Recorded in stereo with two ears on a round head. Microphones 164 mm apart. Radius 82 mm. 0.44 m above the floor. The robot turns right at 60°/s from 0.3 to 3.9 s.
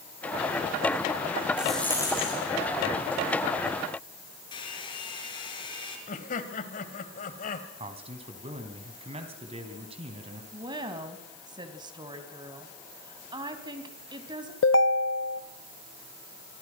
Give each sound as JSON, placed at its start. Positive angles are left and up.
{"t": 1.6, "sound": "a rattle", "azimuth_deg": -10, "distance_m": 7.5}
{"t": 4.5, "sound": "a hair dryer", "side_deg": 25, "distance_m": 4.5}
{"t": 6.1, "sound": "laughter", "side_deg": 45, "distance_m": 2.5}
{"t": 7.8, "sound": "a man speaking", "side_deg": -35, "distance_m": 3.5}
{"t": 10.5, "sound": "a woman speaking", "side_deg": -25, "distance_m": 3.0}
{"t": 14.6, "sound": "a ringtone", "side_deg": 75, "distance_m": 0.7}